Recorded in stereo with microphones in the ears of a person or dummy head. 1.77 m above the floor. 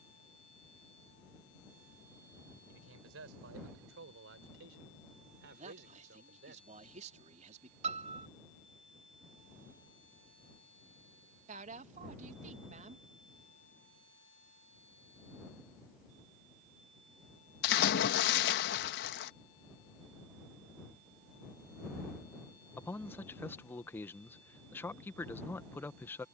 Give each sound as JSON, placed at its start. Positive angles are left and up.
{"t": 2.7, "sound": "a man speaking", "side_deg": -85}
{"t": 5.6, "sound": "a man speaking", "side_deg": -45}
{"t": 7.8, "sound": "a piano", "side_deg": -40}
{"t": 11.5, "sound": "a woman speaking", "side_deg": -45}
{"t": 17.6, "sound": "a splash", "side_deg": 60}
{"t": 22.8, "sound": "a man speaking", "side_deg": 10}